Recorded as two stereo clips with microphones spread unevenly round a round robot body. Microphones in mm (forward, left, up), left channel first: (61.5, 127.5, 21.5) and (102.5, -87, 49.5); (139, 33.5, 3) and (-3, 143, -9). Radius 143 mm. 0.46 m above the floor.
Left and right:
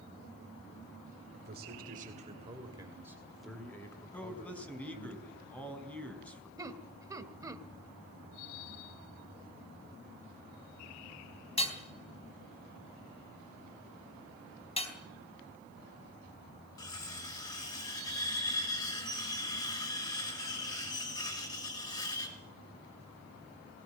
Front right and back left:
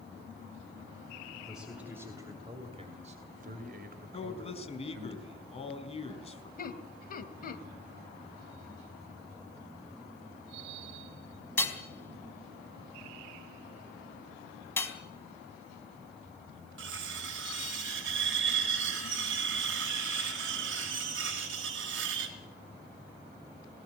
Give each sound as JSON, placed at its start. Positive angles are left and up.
{"t": 1.3, "sound": "a man speaking", "azimuth_deg": -130, "distance_m": 3.0}
{"t": 4.1, "sound": "a man speaking", "azimuth_deg": 20, "distance_m": 4.5}
{"t": 6.6, "sound": "laughter", "azimuth_deg": 0, "distance_m": 2.5}
{"t": 11.6, "sound": "hammering", "azimuth_deg": 40, "distance_m": 4.0}
{"t": 16.8, "sound": "cutlery clinking", "azimuth_deg": 175, "distance_m": 1.9}